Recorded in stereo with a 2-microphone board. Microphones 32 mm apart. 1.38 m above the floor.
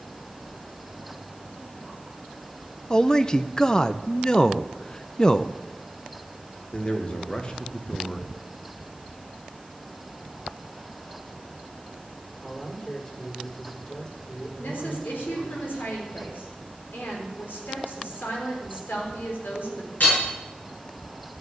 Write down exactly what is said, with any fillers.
Almighty God, no, no. Then there was a rush to the door. Nessus issued from his hiding place, and with steps as silent and stealthy as those of a thief.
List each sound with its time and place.
2.9 s a man speaking: 20° left (ahead or behind), 0.5 m
6.7 s a man speaking: 30° left (ahead or behind), 1.8 m
12.4 s a man speaking: 30° left (ahead or behind), 5 m
14.6 s a woman speaking: 85° left, 4 m
20.0 s hammering: 60° left (ahead or behind), 8.5 m